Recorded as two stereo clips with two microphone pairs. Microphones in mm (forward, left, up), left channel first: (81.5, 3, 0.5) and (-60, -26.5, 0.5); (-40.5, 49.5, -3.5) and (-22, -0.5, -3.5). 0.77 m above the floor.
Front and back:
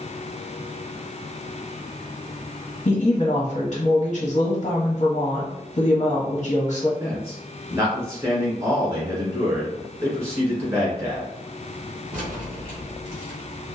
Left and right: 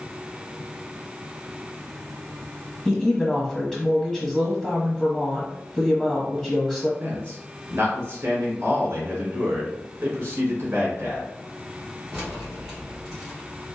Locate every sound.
2.9 s a woman speaking: 20° left, 1.3 m
7.0 s a man speaking: 110° right, 1.9 m
12.1 s keys jangling: 145° right, 2.0 m